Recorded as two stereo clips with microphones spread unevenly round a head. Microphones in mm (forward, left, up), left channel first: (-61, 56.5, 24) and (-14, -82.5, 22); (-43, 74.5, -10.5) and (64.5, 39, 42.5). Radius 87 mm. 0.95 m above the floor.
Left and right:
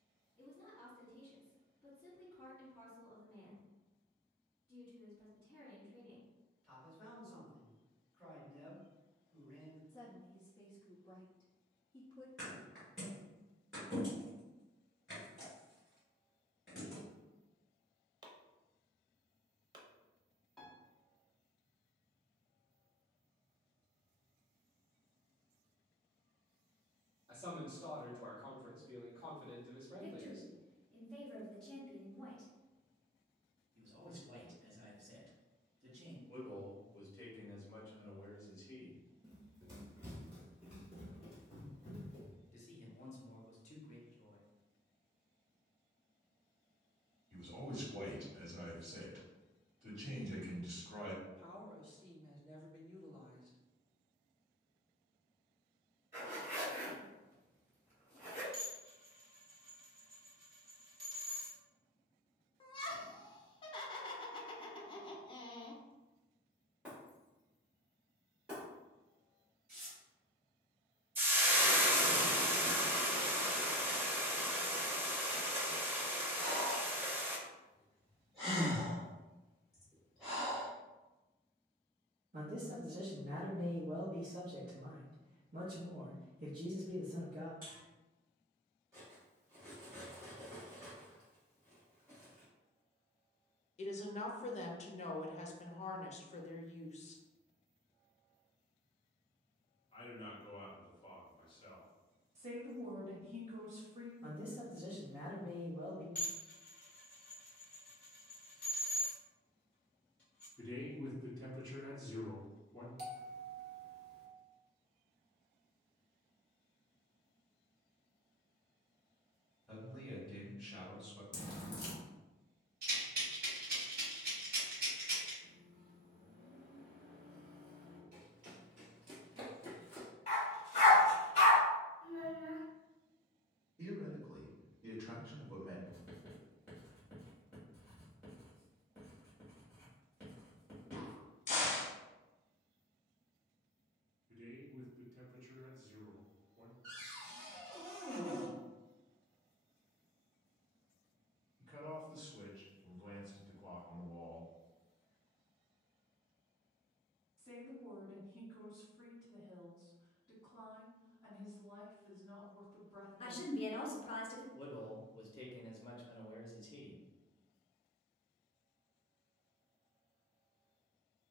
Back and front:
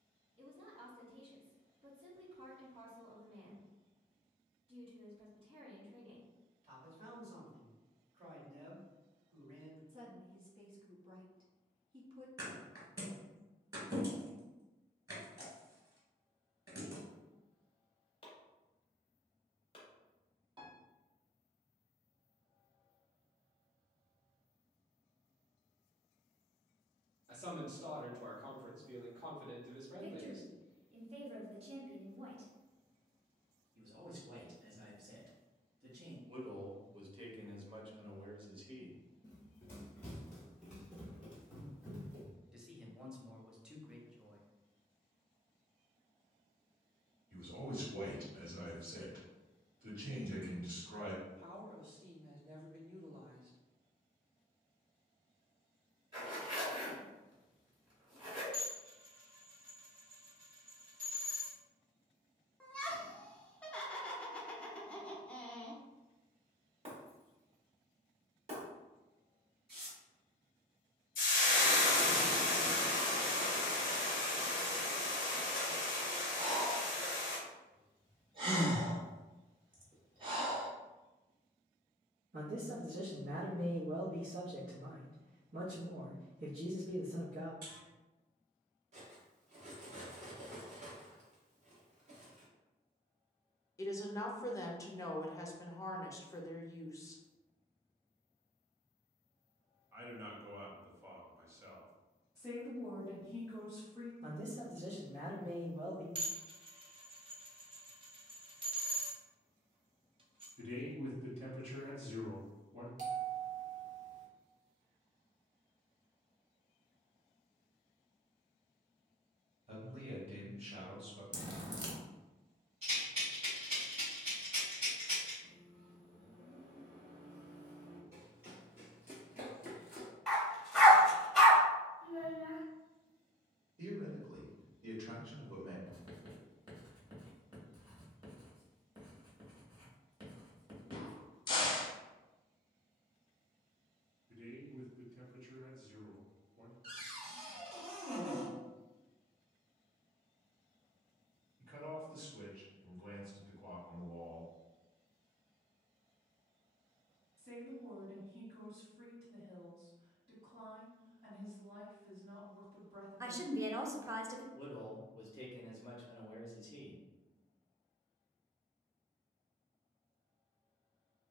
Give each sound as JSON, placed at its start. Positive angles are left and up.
{"t": 0.4, "sound": "a woman speaking", "azimuth_deg": 30, "distance_m": 1.7}
{"t": 6.6, "sound": "a man speaking", "azimuth_deg": 15, "distance_m": 1.6}
{"t": 9.9, "sound": "a woman speaking", "azimuth_deg": 35, "distance_m": 1.4}
{"t": 12.4, "sound": "a thud", "azimuth_deg": 20, "distance_m": 1.7}
{"t": 18.2, "sound": "chopping", "azimuth_deg": -135, "distance_m": 0.6}
{"t": 20.6, "sound": "a piano", "azimuth_deg": 25, "distance_m": 0.8}
{"t": 27.3, "sound": "a man speaking", "azimuth_deg": -35, "distance_m": 1.1}
{"t": 30.0, "sound": "a woman speaking", "azimuth_deg": 25, "distance_m": 0.8}
{"t": 33.8, "sound": "a man speaking", "azimuth_deg": -35, "distance_m": 1.1}
{"t": 36.3, "sound": "a man speaking", "azimuth_deg": 35, "distance_m": 0.9}
{"t": 39.2, "sound": "running footsteps", "azimuth_deg": -110, "distance_m": 1.0}
{"t": 42.5, "sound": "a man speaking", "azimuth_deg": 85, "distance_m": 0.7}
{"t": 47.3, "sound": "a man speaking", "azimuth_deg": -20, "distance_m": 1.7}
{"t": 51.2, "sound": "a woman speaking", "azimuth_deg": -20, "distance_m": 1.5}
{"t": 56.1, "sound": "a zipper", "azimuth_deg": 5, "distance_m": 1.6}
{"t": 58.5, "sound": "dishes clattering", "azimuth_deg": -35, "distance_m": 1.1}
{"t": 62.6, "sound": "laughter", "azimuth_deg": 135, "distance_m": 0.6}
{"t": 66.8, "sound": "breaking glass", "azimuth_deg": 15, "distance_m": 1.3}
{"t": 69.7, "sound": "tearing paper", "azimuth_deg": -20, "distance_m": 1.7}
{"t": 71.2, "sound": "frying", "azimuth_deg": -145, "distance_m": 0.5}
{"t": 76.4, "sound": "breathing", "azimuth_deg": 20, "distance_m": 0.9}
{"t": 82.3, "sound": "a man speaking", "azimuth_deg": -40, "distance_m": 0.8}
{"t": 87.6, "sound": "a buzzer", "azimuth_deg": -35, "distance_m": 1.6}
{"t": 88.9, "sound": "cutlery clinking", "azimuth_deg": 5, "distance_m": 1.0}
{"t": 93.8, "sound": "a woman speaking", "azimuth_deg": 135, "distance_m": 0.6}
{"t": 99.9, "sound": "a man speaking", "azimuth_deg": 65, "distance_m": 0.9}
{"t": 102.3, "sound": "a woman speaking", "azimuth_deg": -115, "distance_m": 0.9}
{"t": 104.2, "sound": "a man speaking", "azimuth_deg": 10, "distance_m": 1.3}
{"t": 106.2, "sound": "dishes clattering", "azimuth_deg": 25, "distance_m": 0.8}
{"t": 110.6, "sound": "a man speaking", "azimuth_deg": 25, "distance_m": 1.6}
{"t": 113.0, "sound": "a bell", "azimuth_deg": -35, "distance_m": 0.7}
{"t": 119.7, "sound": "a man speaking", "azimuth_deg": 15, "distance_m": 1.6}
{"t": 121.3, "sound": "dripping", "azimuth_deg": 45, "distance_m": 0.9}
{"t": 122.8, "sound": "a rattle", "azimuth_deg": -80, "distance_m": 1.2}
{"t": 125.4, "sound": "a microwave", "azimuth_deg": -60, "distance_m": 0.7}
{"t": 128.1, "sound": "running footsteps", "azimuth_deg": -60, "distance_m": 1.4}
{"t": 130.3, "sound": "a dog barking", "azimuth_deg": 60, "distance_m": 0.8}
{"t": 132.0, "sound": "a child speaking", "azimuth_deg": -20, "distance_m": 1.8}
{"t": 133.8, "sound": "a man speaking", "azimuth_deg": 5, "distance_m": 1.5}
{"t": 135.9, "sound": "writing", "azimuth_deg": 25, "distance_m": 1.3}
{"t": 140.9, "sound": "a crack", "azimuth_deg": 140, "distance_m": 0.9}
{"t": 144.3, "sound": "a man speaking", "azimuth_deg": -50, "distance_m": 1.1}
{"t": 146.8, "sound": "a cupboard door", "azimuth_deg": 25, "distance_m": 0.8}
{"t": 151.6, "sound": "a man speaking", "azimuth_deg": -35, "distance_m": 1.9}
{"t": 157.4, "sound": "a woman speaking", "azimuth_deg": 25, "distance_m": 1.6}
{"t": 163.2, "sound": "a woman speaking", "azimuth_deg": 60, "distance_m": 0.6}
{"t": 164.6, "sound": "a man speaking", "azimuth_deg": 155, "distance_m": 0.5}